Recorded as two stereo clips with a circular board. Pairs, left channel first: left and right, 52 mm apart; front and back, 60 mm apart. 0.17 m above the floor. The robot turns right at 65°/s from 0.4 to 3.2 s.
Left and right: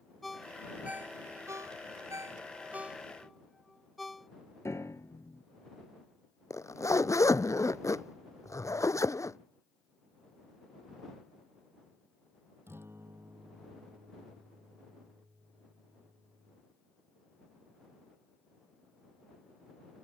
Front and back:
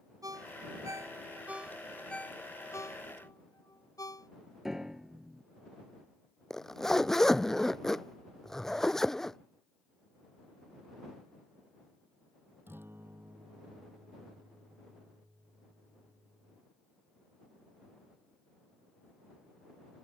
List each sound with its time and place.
0.2 s a ringtone: straight behind; by 4.3 s straight ahead
4.7 s a piano: 100° left
6.5 s a zipper: 85° left
12.7 s a guitar: 130° right